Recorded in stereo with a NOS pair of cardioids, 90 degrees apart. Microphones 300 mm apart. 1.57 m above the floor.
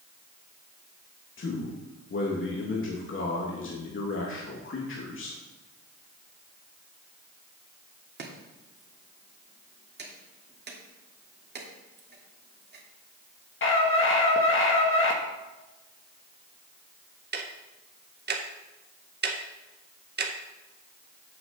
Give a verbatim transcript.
two. Whether the image of God is in irrational creatures.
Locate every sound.
1.4 s a man speaking: 45° left, 3 m
8.2 s chopping: 35° right, 3 m
13.6 s a scream: 45° left, 2.0 m
17.3 s ticking: 35° right, 1.8 m